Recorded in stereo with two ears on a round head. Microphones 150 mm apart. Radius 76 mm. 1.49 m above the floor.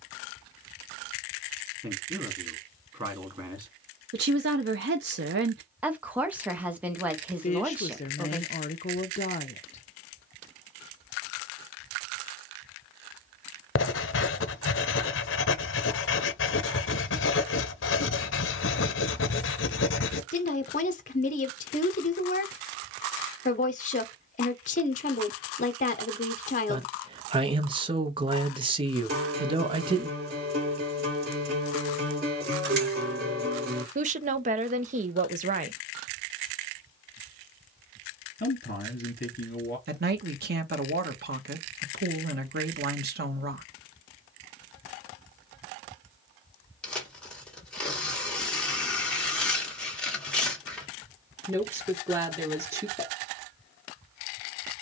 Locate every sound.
1.8 s a man speaking: 25° right (ahead or behind), 1.9 m
4.1 s a woman speaking: 70° right (ahead or behind), 0.7 m
5.8 s a woman speaking: 10° right (ahead or behind), 0.9 m
7.4 s a woman speaking: 45° left (ahead or behind), 0.5 m
13.8 s writing: 80° left, 0.7 m
20.3 s a woman speaking: 45° left (ahead or behind), 1.1 m
26.7 s a man speaking: 30° right (ahead or behind), 0.8 m
29.1 s a guitar: 65° right (ahead or behind), 2 m
34.0 s a woman speaking: 45° right (ahead or behind), 0.6 m
38.4 s a man speaking: 55° left (ahead or behind), 2.5 m
39.9 s a man speaking: 65° right (ahead or behind), 1.3 m
46.8 s tearing paper: 5° left (ahead or behind), 2.0 m
51.5 s a woman speaking: 25° right (ahead or behind), 2 m
53.0 s a pop: 15° left (ahead or behind), 2 m